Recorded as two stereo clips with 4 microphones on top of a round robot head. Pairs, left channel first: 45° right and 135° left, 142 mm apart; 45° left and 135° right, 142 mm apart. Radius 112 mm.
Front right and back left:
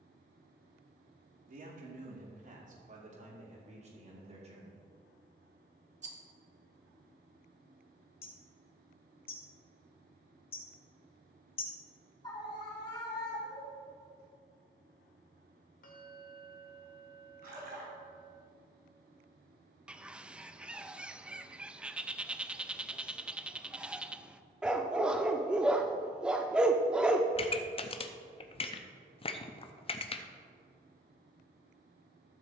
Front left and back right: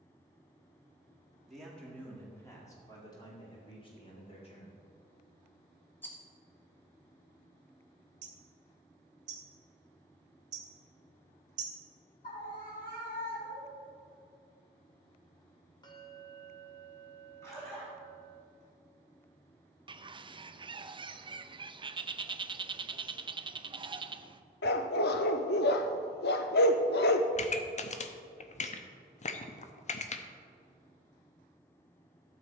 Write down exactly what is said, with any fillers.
The afternoon had passed by the time they had reached the end of their journey.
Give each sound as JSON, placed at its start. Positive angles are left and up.
{"t": 1.5, "sound": "a man speaking", "azimuth_deg": 135, "distance_m": 2.0}
{"t": 6.0, "sound": "a rattle", "azimuth_deg": 120, "distance_m": 1.6}
{"t": 8.2, "sound": "hammering", "azimuth_deg": -95, "distance_m": 1.1}
{"t": 12.2, "sound": "a scream", "azimuth_deg": 20, "distance_m": 4.5}
{"t": 15.8, "sound": "a bell", "azimuth_deg": -20, "distance_m": 1.6}
{"t": 17.4, "sound": "a splash", "azimuth_deg": 115, "distance_m": 3.0}
{"t": 19.9, "sound": "a bird", "azimuth_deg": -145, "distance_m": 0.6}
{"t": 24.6, "sound": "a dog barking", "azimuth_deg": 50, "distance_m": 0.5}
{"t": 27.4, "sound": "a pop", "azimuth_deg": 5, "distance_m": 0.8}